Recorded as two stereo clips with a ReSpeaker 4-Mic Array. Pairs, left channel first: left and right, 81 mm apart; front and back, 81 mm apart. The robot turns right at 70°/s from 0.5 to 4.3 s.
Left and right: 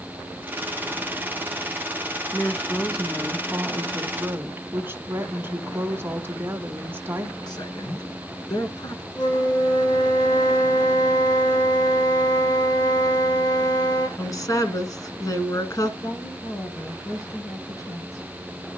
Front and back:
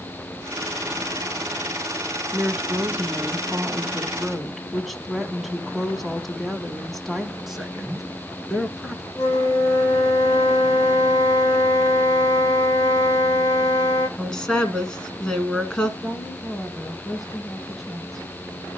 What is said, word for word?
Mayor Rosenberg fought with the vote, which threatened to close altogether and stifle Second. Their On Sabbath, they were a couple.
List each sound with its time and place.
2.3 s a woman speaking: 130° left, 1.3 m; by 7.4 s 90° right, 1.3 m
7.5 s a man speaking: 95° left, 2.5 m
9.2 s a flute: 50° left, 7.5 m
14.2 s a woman speaking: 75° left, 1.7 m
16.0 s a woman speaking: 90° left, 1.8 m